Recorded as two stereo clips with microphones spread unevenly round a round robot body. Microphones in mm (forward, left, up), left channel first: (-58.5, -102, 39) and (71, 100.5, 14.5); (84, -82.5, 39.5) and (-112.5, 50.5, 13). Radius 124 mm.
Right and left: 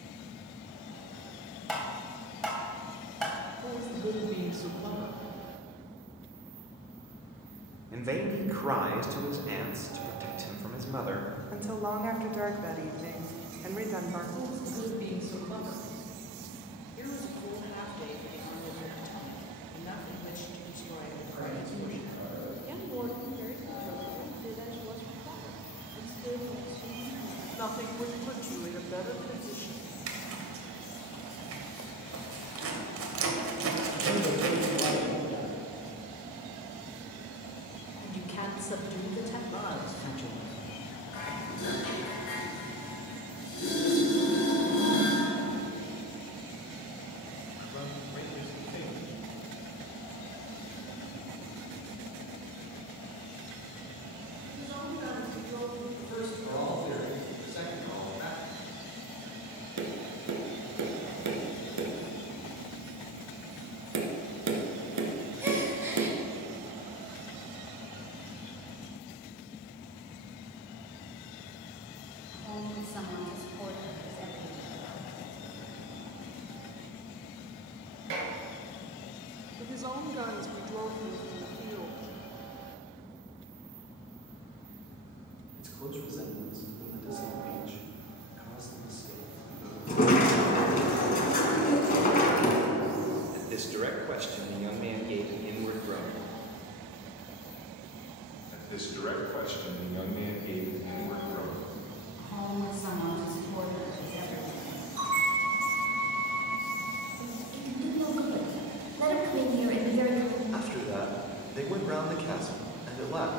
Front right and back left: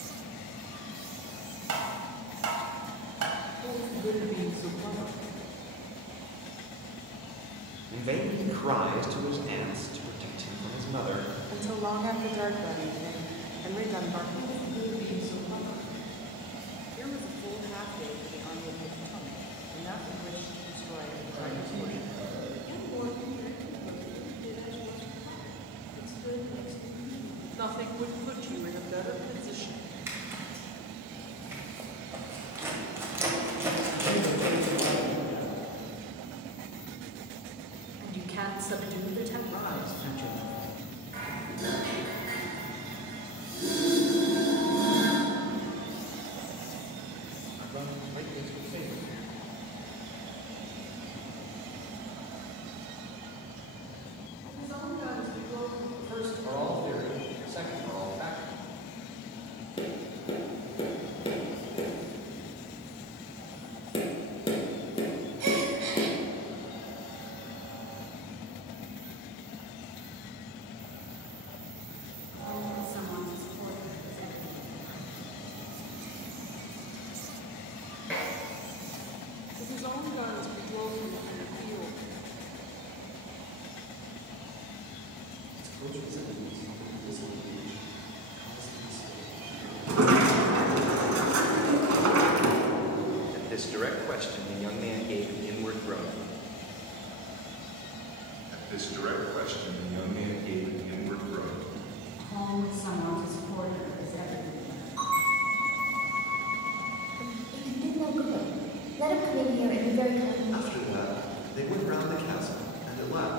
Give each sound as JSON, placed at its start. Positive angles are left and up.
{"t": 1.7, "sound": "tapping", "azimuth_deg": 145, "distance_m": 1.8}
{"t": 3.6, "sound": "a woman speaking", "azimuth_deg": 50, "distance_m": 1.1}
{"t": 7.9, "sound": "a man speaking", "azimuth_deg": 120, "distance_m": 1.3}
{"t": 11.5, "sound": "a woman speaking", "azimuth_deg": 110, "distance_m": 0.9}
{"t": 14.3, "sound": "a woman speaking", "azimuth_deg": -20, "distance_m": 2.0}
{"t": 17.0, "sound": "a woman speaking", "azimuth_deg": -125, "distance_m": 1.1}
{"t": 21.2, "sound": "a man speaking", "azimuth_deg": 75, "distance_m": 3.0}
{"t": 22.6, "sound": "a woman speaking", "azimuth_deg": -15, "distance_m": 1.3}
{"t": 27.5, "sound": "a woman speaking", "azimuth_deg": 155, "distance_m": 1.0}
{"t": 30.1, "sound": "a zipper", "azimuth_deg": 70, "distance_m": 1.5}
{"t": 33.9, "sound": "a man speaking", "azimuth_deg": -55, "distance_m": 2.5}
{"t": 38.0, "sound": "a woman speaking", "azimuth_deg": 175, "distance_m": 1.2}
{"t": 39.5, "sound": "a man speaking", "azimuth_deg": -65, "distance_m": 1.2}
{"t": 41.1, "sound": "dishes clattering", "azimuth_deg": -160, "distance_m": 3.5}
{"t": 47.6, "sound": "a man speaking", "azimuth_deg": -155, "distance_m": 1.5}
{"t": 54.5, "sound": "a woman speaking", "azimuth_deg": 90, "distance_m": 1.9}
{"t": 56.0, "sound": "a man speaking", "azimuth_deg": -140, "distance_m": 3.0}
{"t": 59.8, "sound": "tapping", "azimuth_deg": 35, "distance_m": 1.6}
{"t": 65.4, "sound": "a gasp", "azimuth_deg": 140, "distance_m": 1.4}
{"t": 72.3, "sound": "a woman speaking", "azimuth_deg": 145, "distance_m": 2.0}
{"t": 78.1, "sound": "dishes clattering", "azimuth_deg": 55, "distance_m": 3.5}
{"t": 79.6, "sound": "a woman speaking", "azimuth_deg": 20, "distance_m": 0.8}
{"t": 85.5, "sound": "a man speaking", "azimuth_deg": 140, "distance_m": 2.5}
{"t": 89.9, "sound": "a sliding door", "azimuth_deg": 175, "distance_m": 1.3}
{"t": 93.3, "sound": "a man speaking", "azimuth_deg": 60, "distance_m": 1.1}
{"t": 98.5, "sound": "a man speaking", "azimuth_deg": 165, "distance_m": 2.0}
{"t": 102.2, "sound": "a woman speaking", "azimuth_deg": -110, "distance_m": 3.0}
{"t": 105.0, "sound": "a bell", "azimuth_deg": 65, "distance_m": 3.0}
{"t": 107.2, "sound": "a woman speaking", "azimuth_deg": 75, "distance_m": 1.9}
{"t": 110.5, "sound": "a man speaking", "azimuth_deg": -30, "distance_m": 1.7}